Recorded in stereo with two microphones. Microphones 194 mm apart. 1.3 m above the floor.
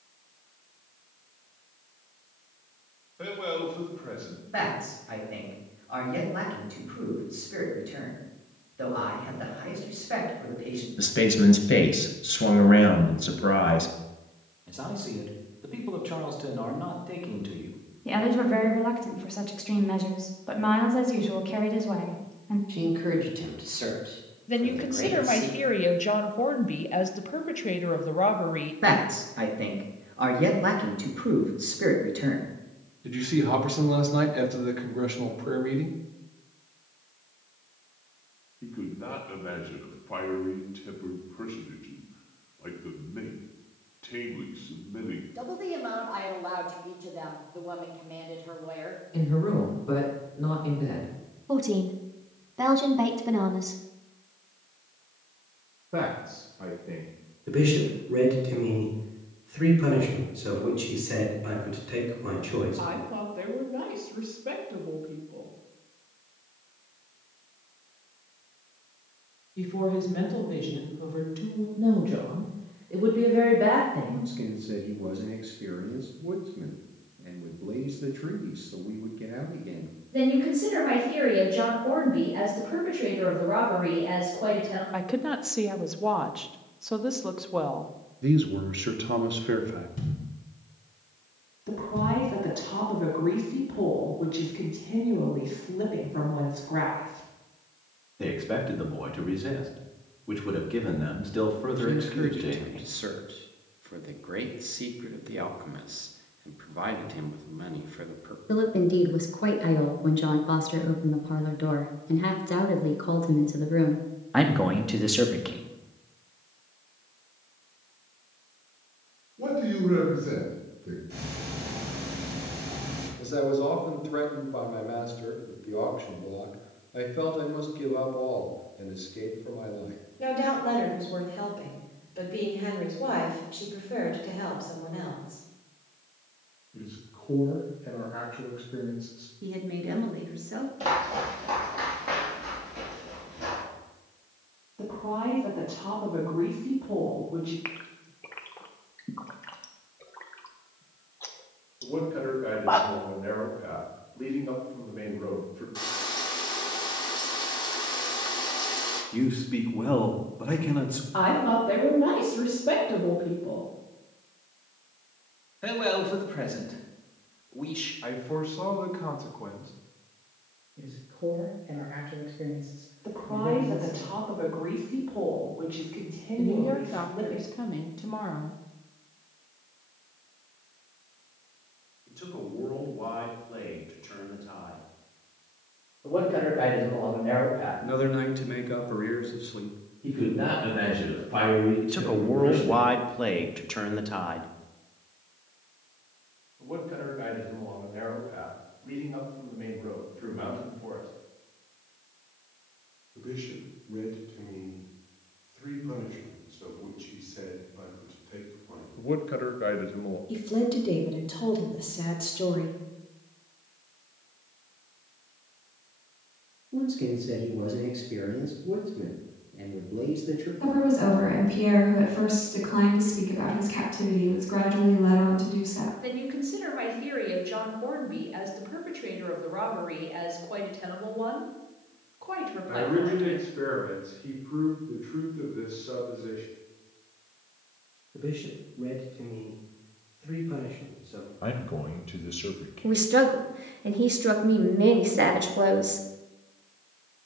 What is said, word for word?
Facts, I think, are yet lacking to prove spirit return, though I have the highest respect for the patient. The spaceman's face swung around in surprise. As I see it, the people of Charleston are not taking to you. The others were very reluctant for such extreme measures, but Miles, as usual, carried his way. And she encouraged him to search. Then you consider my theory of John Hornby as the perpetrator of the robbery. Facts, I think, are yet lacking to prove spirit return. Did you see Hopperson last night after the congressional prayer meeting? He could not imagine a fiery tempered personage like the mate, tamely submitting. Double the amount I had allowed to each of them, the woman commanded her lawyer. In her room, but not in bed. fourteen. Belgian baked bananas. Facts, I think. The bishop read to me three punishments, of which he said I could take my choice. I thought they were nice, respectable people. Before his mental vision over two... No, John, it would be a very bad thing. Hodgkin said he was an experienced woodsman and would blaze the trees so we would get out again. Then you consider my theory of John Hornby as the perpetrator of the robbery as quite a tell. I could not see I was watched, so this looks well. These were Sir Thomas Fairfax. The prize at the top of a greasy pole which is continually slipping from one's grasp. They expected the boy to resist, which would have given them still further excuse him to search for the great secret of the alchemists and provided him with money for the purpose. Philip indeed was quite idle when John Foster opened the parlor door and half-doubtedly called him into the room. I'm going to the Serpent King. What do you represent, Victor? As I was often threatened by my master with the auction block, I felt I must give up all and escape for my life. No doubt Leonard was worth helping, but being Henry's wife, she preferred to help someone else. Is core in our actual experiences. He had made Emily herself. The prize at the top of a greasy pole, which is... The woodcutter guided us along a narrow path leading up from the main road for... You speak well, but I cannot... I thought they were nice, respectable people. Farewell for the present. We sh... I foresaw the consequence. Is core and our actual experiences. The prize at the top of a greasy pole, which is continually... The New York doctor is coming tomorrow. It took a worldwide plague to turn the tide. The woodcutter guided him along a narrow path. Another night to make up arrears of sleep. He could not imagine a fiery... It took a worldwide plague to turn the tide. The woodcutter guided him along a narrow path leading up from the main road through mountain forest. The bishop read to me three punishments, of which he said I could take my... The woodcutter guided him along. He fled to David and told him the sad story. Woodskin said he was an experienced woodsman and would blaze the tree. Supper was over, and Pierre, who at first declined to speak about his captivity, was gradually led on to do so. Then you consider my theory of John Hornby as the perpetrator of the robbery as quite a tenable one? Quite, replied By rigid experiments, he proved the truth of this supposition. The bishop read to me three punishments of... I'm going to the Serpent King. We struggled, and he struck me many savage blows.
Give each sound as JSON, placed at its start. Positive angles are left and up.
{"t": 3.2, "sound": "a man speaking", "side_deg": -5, "distance_m": 2.5}
{"t": 4.5, "sound": "a man speaking", "side_deg": -85, "distance_m": 3.0}
{"t": 11.0, "sound": "a man speaking", "side_deg": 90, "distance_m": 0.8}
{"t": 14.7, "sound": "a man speaking", "side_deg": -5, "distance_m": 1.6}
{"t": 18.1, "sound": "a woman speaking", "side_deg": 5, "distance_m": 1.4}
{"t": 22.7, "sound": "a man speaking", "side_deg": -50, "distance_m": 1.6}
{"t": 24.5, "sound": "a woman speaking", "side_deg": 40, "distance_m": 0.5}
{"t": 28.8, "sound": "a man speaking", "side_deg": -75, "distance_m": 1.1}
{"t": 33.0, "sound": "a man speaking", "side_deg": -70, "distance_m": 0.9}
{"t": 38.6, "sound": "a man speaking", "side_deg": 10, "distance_m": 1.4}
{"t": 45.4, "sound": "a woman speaking", "side_deg": -10, "distance_m": 1.2}
{"t": 49.1, "sound": "a man speaking", "side_deg": 25, "distance_m": 3.5}
{"t": 51.5, "sound": "a woman speaking", "side_deg": -15, "distance_m": 0.8}
{"t": 55.9, "sound": "a man speaking", "side_deg": -50, "distance_m": 0.9}
{"t": 57.5, "sound": "a man speaking", "side_deg": -85, "distance_m": 2.5}
{"t": 62.8, "sound": "a woman speaking", "side_deg": -50, "distance_m": 1.2}
{"t": 69.6, "sound": "a woman speaking", "side_deg": 55, "distance_m": 1.8}
{"t": 71.8, "sound": "a woman speaking", "side_deg": -50, "distance_m": 1.0}
{"t": 74.1, "sound": "a man speaking", "side_deg": -65, "distance_m": 0.7}
{"t": 80.1, "sound": "a woman speaking", "side_deg": -75, "distance_m": 4.0}
{"t": 84.9, "sound": "a woman speaking", "side_deg": 0, "distance_m": 0.5}
{"t": 88.2, "sound": "a man speaking", "side_deg": -70, "distance_m": 0.6}
{"t": 90.0, "sound": "a thud", "side_deg": 45, "distance_m": 2.0}
{"t": 91.7, "sound": "a woman speaking", "side_deg": 60, "distance_m": 2.5}
{"t": 98.2, "sound": "a man speaking", "side_deg": -5, "distance_m": 1.9}
{"t": 101.8, "sound": "a man speaking", "side_deg": -80, "distance_m": 0.7}
{"t": 108.5, "sound": "a woman speaking", "side_deg": 75, "distance_m": 0.8}
{"t": 114.3, "sound": "a man speaking", "side_deg": 0, "distance_m": 0.6}
{"t": 119.4, "sound": "a man speaking", "side_deg": -85, "distance_m": 3.0}
{"t": 121.1, "sound": "ticking", "side_deg": -55, "distance_m": 1.8}
{"t": 123.2, "sound": "a man speaking", "side_deg": 65, "distance_m": 1.3}
{"t": 130.2, "sound": "a woman speaking", "side_deg": 45, "distance_m": 2.0}
{"t": 136.7, "sound": "a man speaking", "side_deg": 25, "distance_m": 1.0}
{"t": 139.4, "sound": "a woman speaking", "side_deg": -65, "distance_m": 1.1}
{"t": 140.8, "sound": "footsteps", "side_deg": -40, "distance_m": 2.5}
{"t": 144.8, "sound": "a woman speaking", "side_deg": -35, "distance_m": 1.9}
{"t": 147.7, "sound": "a gasp", "side_deg": 15, "distance_m": 0.6}
{"t": 151.8, "sound": "a man speaking", "side_deg": -5, "distance_m": 2.0}
{"t": 155.8, "sound": "frying", "side_deg": 20, "distance_m": 0.9}
{"t": 159.1, "sound": "a man speaking", "side_deg": 10, "distance_m": 1.0}
{"t": 161.1, "sound": "a woman speaking", "side_deg": 30, "distance_m": 1.4}
{"t": 165.6, "sound": "a man speaking", "side_deg": 5, "distance_m": 1.5}
{"t": 168.0, "sound": "a man speaking", "side_deg": 10, "distance_m": 1.1}
{"t": 170.8, "sound": "a man speaking", "side_deg": -55, "distance_m": 1.0}
{"t": 173.0, "sound": "a woman speaking", "side_deg": -10, "distance_m": 3.5}
{"t": 176.4, "sound": "a woman speaking", "side_deg": 20, "distance_m": 0.5}
{"t": 182.1, "sound": "a man speaking", "side_deg": 15, "distance_m": 3.0}
{"t": 186.0, "sound": "a man speaking", "side_deg": 5, "distance_m": 3.0}
{"t": 187.8, "sound": "a man speaking", "side_deg": 75, "distance_m": 0.9}
{"t": 190.0, "sound": "a man speaking", "side_deg": -80, "distance_m": 3.5}
{"t": 191.8, "sound": "a man speaking", "side_deg": 5, "distance_m": 0.7}
{"t": 196.6, "sound": "a man speaking", "side_deg": -55, "distance_m": 4.0}
{"t": 203.2, "sound": "a man speaking", "side_deg": -20, "distance_m": 3.5}
{"t": 209.0, "sound": "a man speaking", "side_deg": 65, "distance_m": 0.5}
{"t": 210.3, "sound": "a woman speaking", "side_deg": 25, "distance_m": 1.4}
{"t": 216.7, "sound": "a man speaking", "side_deg": -50, "distance_m": 2.5}
{"t": 220.6, "sound": "a woman speaking", "side_deg": 40, "distance_m": 3.0}
{"t": 226.0, "sound": "a woman speaking", "side_deg": -55, "distance_m": 1.2}
{"t": 232.7, "sound": "a man speaking", "side_deg": -60, "distance_m": 2.5}
{"t": 238.1, "sound": "a man speaking", "side_deg": -15, "distance_m": 1.2}
{"t": 241.4, "sound": "a man speaking", "side_deg": 35, "distance_m": 0.5}
{"t": 242.8, "sound": "a woman speaking", "side_deg": -65, "distance_m": 0.8}